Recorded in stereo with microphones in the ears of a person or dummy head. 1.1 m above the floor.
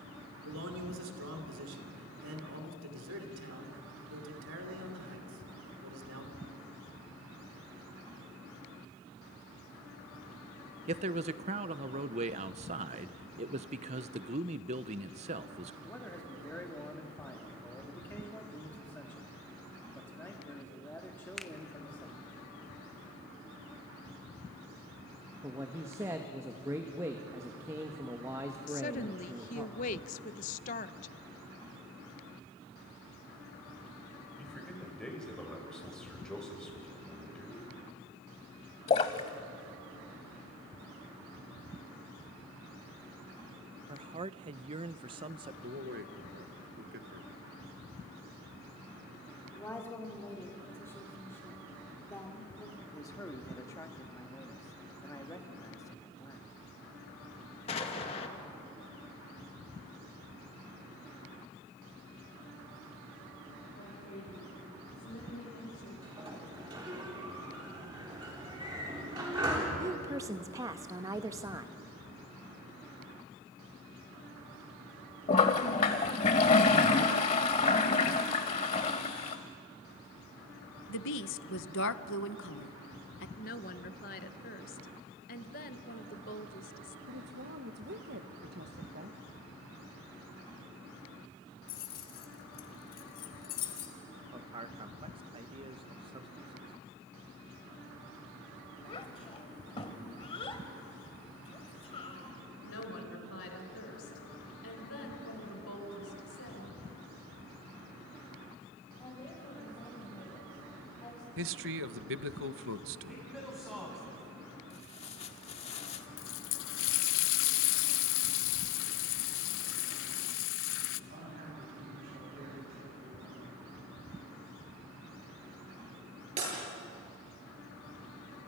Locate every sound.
0.4 s a man speaking: 65° right (ahead or behind), 3 m
10.9 s a man speaking: 35° right (ahead or behind), 0.7 m
15.8 s a man speaking: 10° left (ahead or behind), 2.5 m
21.4 s a finger snap: centre (ahead or behind), 0.6 m
25.4 s a man speaking: 15° right (ahead or behind), 1.3 m
28.7 s a woman speaking: 40° left (ahead or behind), 0.6 m
34.4 s a man speaking: 5° left (ahead or behind), 5 m
38.9 s a splash: 25° left (ahead or behind), 1.0 m
43.9 s a man speaking: 25° right (ahead or behind), 0.6 m
45.6 s a man speaking: 55° right (ahead or behind), 1.1 m
49.5 s a woman speaking: 10° left (ahead or behind), 3.5 m
52.9 s a man speaking: 20° left (ahead or behind), 2.0 m
57.7 s an explosion: 35° left (ahead or behind), 1.9 m
63.7 s a woman speaking: 45° left (ahead or behind), 6.5 m
66.0 s a sliding door: 20° right (ahead or behind), 3.5 m
69.8 s a woman speaking: 20° right (ahead or behind), 1.0 m
75.3 s a toilet flushing: 30° left (ahead or behind), 1.0 m
80.9 s a woman speaking: 65° left (ahead or behind), 0.5 m
83.4 s a woman speaking: 50° left (ahead or behind), 1.1 m
87.1 s a woman speaking: 50° right (ahead or behind), 0.9 m
91.7 s keys jangling: 40° left (ahead or behind), 1.7 m
94.3 s a man speaking: 25° right (ahead or behind), 1.2 m
98.8 s a child speaking: 30° left (ahead or behind), 3 m
102.6 s a woman speaking: 85° left, 4.5 m
109.0 s a woman speaking: 30° left (ahead or behind), 5.5 m
111.4 s a man speaking: 70° right (ahead or behind), 0.6 m
113.0 s a man speaking: centre (ahead or behind), 8 m
114.7 s tearing paper: 35° left (ahead or behind), 1.5 m
116.2 s a running tap: 70° left (ahead or behind), 0.6 m
121.1 s a man speaking: 45° right (ahead or behind), 7.5 m
126.4 s breaking glass: 35° right (ahead or behind), 7 m